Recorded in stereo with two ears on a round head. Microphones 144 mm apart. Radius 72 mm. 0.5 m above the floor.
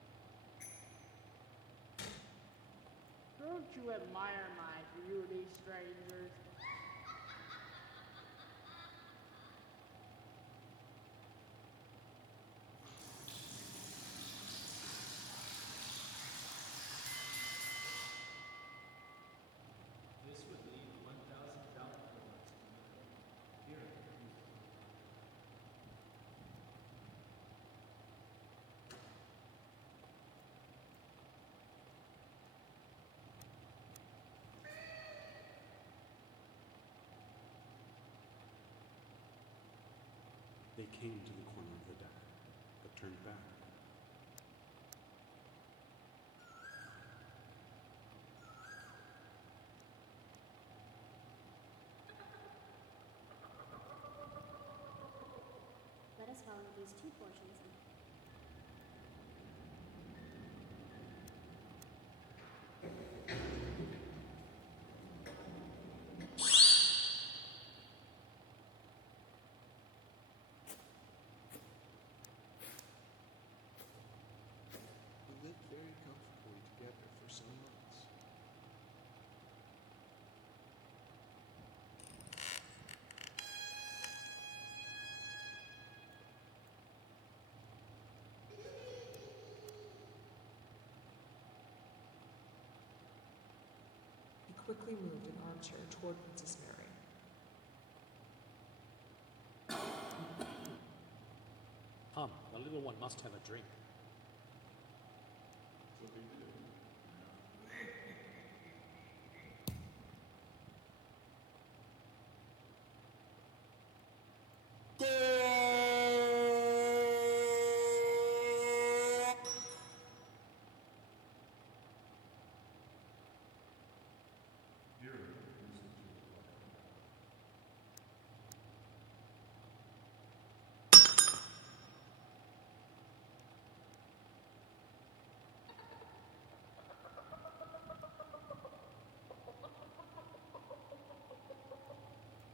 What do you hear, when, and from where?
0.6 s a bicycle bell: 85° left, 5.5 m
2.0 s a gunshot: 65° left (ahead or behind), 0.8 m
3.4 s a woman speaking: 25° right (ahead or behind), 0.9 m
6.6 s a giggle: 75° left (ahead or behind), 3.5 m
12.8 s a running tap: 15° left (ahead or behind), 8.5 m
17.1 s a bell: 10° left (ahead or behind), 0.6 m
20.2 s a man speaking: 80° right, 6 m
23.6 s a man speaking: 80° right, 4 m
28.9 s a microwave: 70° left (ahead or behind), 4 m
34.4 s a cat meowing: 80° right, 5.5 m
40.8 s a man speaking: 35° left (ahead or behind), 1.4 m
46.4 s a bird: 20° left (ahead or behind), 2 m
52.1 s laughter: 50° right (ahead or behind), 5.5 m
56.2 s a woman speaking: 35° right (ahead or behind), 1.1 m
57.8 s a sliding door: 50° left (ahead or behind), 7.5 m
62.8 s a sliding door: 65° left (ahead or behind), 3.5 m
66.4 s a siren: 40° left (ahead or behind), 7 m
70.7 s footsteps: 50° left (ahead or behind), 2.0 m; by 74.9 s 85° left, 4.5 m
75.3 s a man speaking: 40° left (ahead or behind), 1.1 m
82.0 s a squeak: 40° left (ahead or behind), 0.6 m
83.4 s a trumpet: 55° right (ahead or behind), 6 m
88.5 s laughter: 50° right (ahead or behind), 9.5 m
94.5 s a woman speaking: 40° left (ahead or behind), 1.5 m
99.7 s a cough: 5° left (ahead or behind), 0.9 m
102.1 s a man speaking: 30° left (ahead or behind), 0.8 m
106.0 s a man speaking: 65° right (ahead or behind), 8 m
107.5 s laughter: centre (ahead or behind), 4 m
109.7 s a thud: 25° left (ahead or behind), 0.7 m
115.0 s a shout: 40° right (ahead or behind), 0.8 m
119.4 s breaking glass: 45° right (ahead or behind), 10 m
125.0 s a man speaking: 65° right (ahead or behind), 3.5 m
130.9 s breaking glass: 60° right (ahead or behind), 0.5 m
135.7 s laughter: 35° left (ahead or behind), 2.5 m